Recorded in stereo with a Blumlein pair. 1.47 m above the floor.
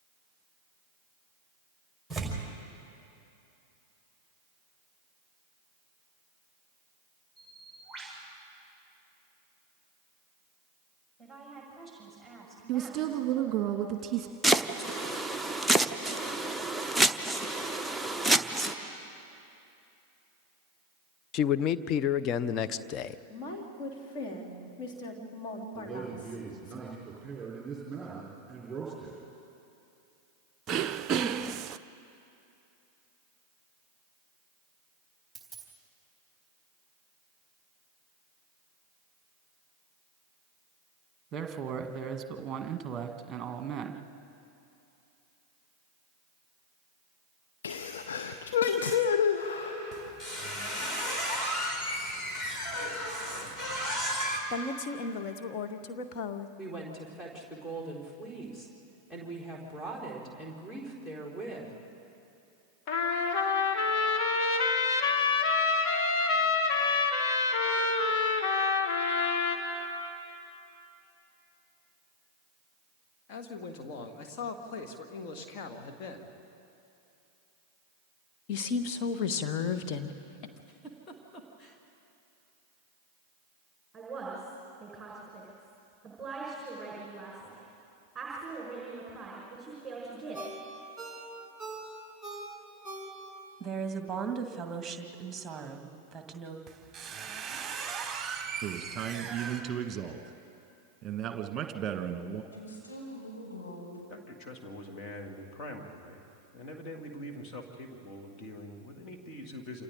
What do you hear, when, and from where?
2.1 s tearing paper: 5° left, 5 m
7.4 s a bird: 10° left, 7 m
11.2 s a woman speaking: straight ahead, 6.5 m
12.7 s a woman speaking: 30° right, 1.4 m
14.4 s chopping: straight ahead, 0.7 m
21.3 s a man speaking: 35° left, 0.6 m
23.3 s a woman speaking: 40° left, 3 m
25.8 s a man speaking: 15° right, 4 m
30.7 s throat clearing: 30° right, 0.6 m
35.4 s a dropped coin: 5° right, 4 m
41.3 s a man speaking: 25° right, 1.7 m
47.6 s a sneeze: 65° left, 0.8 m
49.9 s a squeak: 25° left, 3 m
54.5 s a woman speaking: 40° left, 1.2 m
56.6 s a woman speaking: 15° left, 4.5 m
62.9 s a trumpet: 45° left, 1.9 m
73.3 s a man speaking: 45° left, 2.0 m
78.5 s a woman speaking: 40° left, 1.4 m
80.6 s a giggle: 25° left, 2.5 m
83.9 s a woman speaking: 10° right, 5 m
90.3 s a ringtone: 15° left, 8.5 m
93.6 s a woman speaking: 15° right, 2 m
96.7 s a squeak: 15° right, 2.5 m
98.6 s a man speaking: 25° right, 1.8 m
102.5 s a woman speaking: 70° left, 7 m
104.1 s a man speaking: 35° left, 2.5 m